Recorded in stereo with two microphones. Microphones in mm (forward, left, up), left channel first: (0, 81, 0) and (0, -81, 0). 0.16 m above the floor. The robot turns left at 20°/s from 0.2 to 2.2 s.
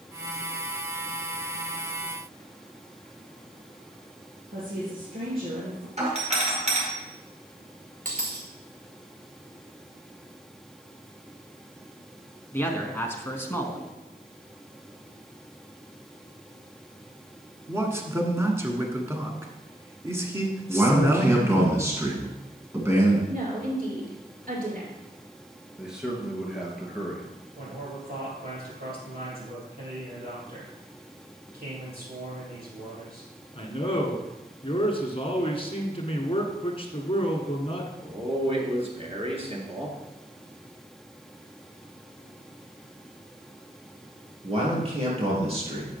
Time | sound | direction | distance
4.5 | a woman speaking | 60° right (ahead or behind) | 3 m
6.0 | a doorbell | 40° right (ahead or behind) | 4 m
8.1 | a dropped coin | 60° right (ahead or behind) | 2 m
12.5 | a man speaking | 15° left (ahead or behind) | 1.2 m
17.7 | a man speaking | 15° right (ahead or behind) | 1.4 m
20.7 | a man speaking | 15° right (ahead or behind) | 1.7 m
23.3 | a woman speaking | 60° right (ahead or behind) | 3.5 m
25.8 | a man speaking | 5° right (ahead or behind) | 2.5 m
27.6 | a man speaking | 65° right (ahead or behind) | 4.5 m
33.5 | a man speaking | 35° left (ahead or behind) | 1.6 m
38.0 | a man speaking | 35° right (ahead or behind) | 2 m
44.4 | a man speaking | 40° right (ahead or behind) | 3 m